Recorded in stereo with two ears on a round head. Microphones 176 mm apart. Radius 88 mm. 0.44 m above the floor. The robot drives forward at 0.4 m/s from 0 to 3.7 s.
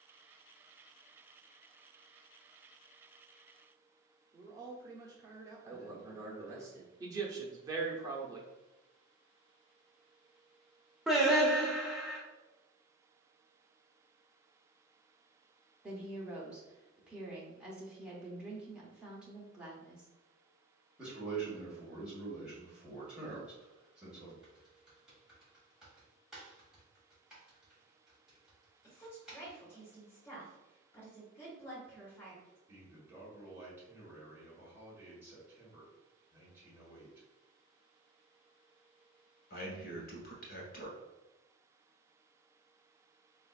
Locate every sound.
4.3 s a man speaking: 20° right (ahead or behind), 0.9 m
5.7 s a man speaking: 15° right (ahead or behind), 0.9 m
7.0 s a man speaking: 20° right (ahead or behind), 0.7 m
11.1 s singing: 5° right (ahead or behind), 0.7 m
15.8 s a woman speaking: 5° right (ahead or behind), 0.8 m
21.0 s a man speaking: 5° right (ahead or behind), 1.5 m
24.4 s typing on a keyboard: 5° right (ahead or behind), 1.8 m
28.8 s a woman speaking: 15° left (ahead or behind), 1.4 m
32.7 s a man speaking: 10° right (ahead or behind), 1.4 m
39.5 s a man speaking: 50° left (ahead or behind), 1.1 m